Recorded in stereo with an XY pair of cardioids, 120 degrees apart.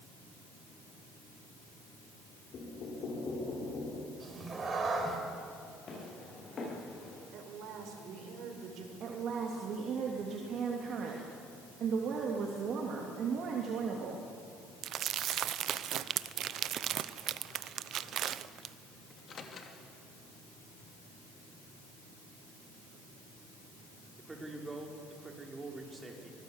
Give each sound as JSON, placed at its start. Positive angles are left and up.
{"t": 2.5, "sound": "knocking", "azimuth_deg": 50, "distance_m": 4.0}
{"t": 4.2, "sound": "a cat meowing", "azimuth_deg": -30, "distance_m": 4.0}
{"t": 5.9, "sound": "footsteps", "azimuth_deg": 35, "distance_m": 9.0}
{"t": 7.3, "sound": "a woman speaking", "azimuth_deg": -70, "distance_m": 5.5}
{"t": 9.0, "sound": "a woman speaking", "azimuth_deg": -55, "distance_m": 3.0}
{"t": 14.8, "sound": "crumpling", "azimuth_deg": -60, "distance_m": 0.7}
{"t": 19.1, "sound": "a microwave", "azimuth_deg": 45, "distance_m": 3.0}
{"t": 24.2, "sound": "a man speaking", "azimuth_deg": -20, "distance_m": 4.5}